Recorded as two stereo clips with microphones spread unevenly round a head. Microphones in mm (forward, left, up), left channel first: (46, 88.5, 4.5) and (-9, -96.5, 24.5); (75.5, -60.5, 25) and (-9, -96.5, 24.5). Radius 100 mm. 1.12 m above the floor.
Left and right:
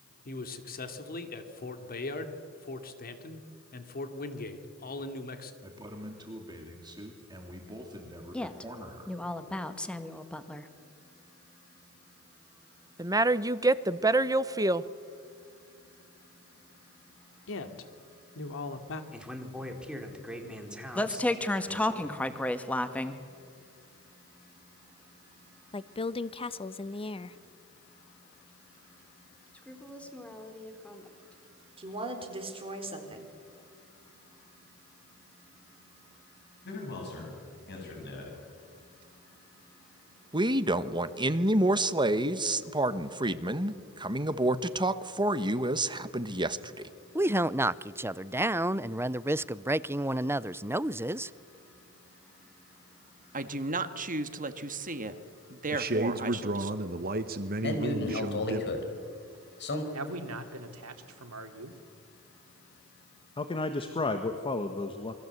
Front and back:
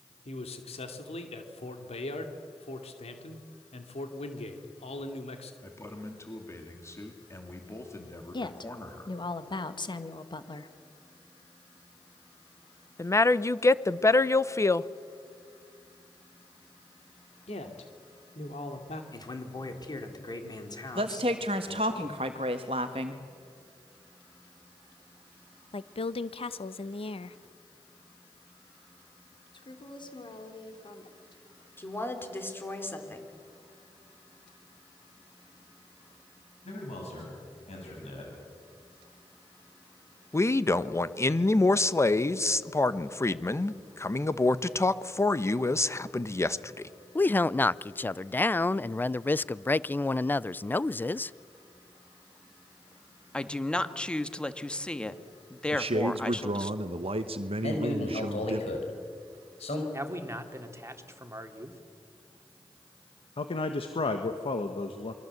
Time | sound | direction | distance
0.2 | a man speaking | 30° left | 2.5 m
5.6 | a man speaking | 35° right | 3 m
8.3 | a woman speaking | 10° right | 1.9 m
13.0 | a woman speaking | 35° right | 0.9 m
17.5 | a woman speaking | 55° left | 2.5 m
19.1 | a man speaking | 20° right | 4 m
20.9 | a woman speaking | 155° left | 1.4 m
25.7 | a woman speaking | 10° left | 1.0 m
29.5 | a woman speaking | 10° right | 3.5 m
31.8 | a woman speaking | 45° right | 4 m
36.6 | a man speaking | 40° left | 8.5 m
40.3 | a man speaking | 40° right | 1.2 m
47.1 | a woman speaking | 30° right | 0.5 m
53.3 | a woman speaking | 55° right | 1.5 m
55.7 | a man speaking | 155° right | 1.1 m
57.6 | a man speaking | 40° left | 5.5 m
59.9 | a man speaking | 95° right | 3 m
63.4 | a man speaking | 10° left | 1.5 m